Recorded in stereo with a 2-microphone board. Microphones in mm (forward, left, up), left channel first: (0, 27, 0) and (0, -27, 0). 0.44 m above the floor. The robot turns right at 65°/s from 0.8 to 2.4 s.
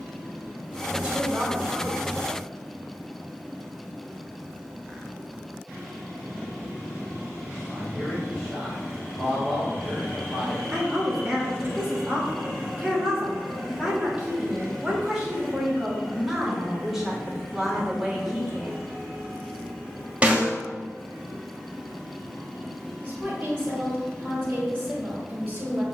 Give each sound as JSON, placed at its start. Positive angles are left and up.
{"t": 0.9, "sound": "a woman speaking", "side_deg": -20, "distance_m": 0.8}
{"t": 7.7, "sound": "a man speaking", "side_deg": 0, "distance_m": 1.3}
{"t": 10.7, "sound": "a woman speaking", "side_deg": -10, "distance_m": 1.1}
{"t": 16.0, "sound": "a woman speaking", "side_deg": -5, "distance_m": 1.1}
{"t": 20.2, "sound": "a snare drum", "side_deg": -20, "distance_m": 1.1}
{"t": 23.0, "sound": "a woman speaking", "side_deg": -40, "distance_m": 1.5}